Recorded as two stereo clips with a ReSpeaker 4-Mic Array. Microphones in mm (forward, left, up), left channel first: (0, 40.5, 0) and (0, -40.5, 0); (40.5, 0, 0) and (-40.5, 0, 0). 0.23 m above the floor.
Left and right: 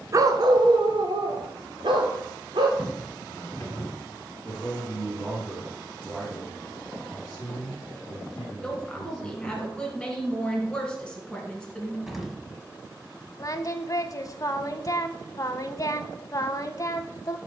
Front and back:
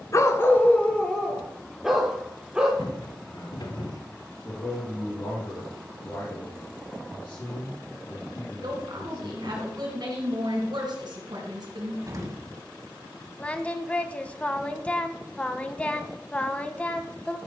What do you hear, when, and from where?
0.1 s a dog barking: 45° right, 0.8 m; by 2.7 s 100° right, 2 m
2.8 s footsteps: 5° left, 2.5 m; by 4.0 s 30° left, 3 m
4.5 s a man speaking: straight ahead, 3 m
8.6 s a woman speaking: 165° left, 2.5 m
12.1 s an explosion: 175° right, 1.4 m
13.4 s singing: 70° left, 0.6 m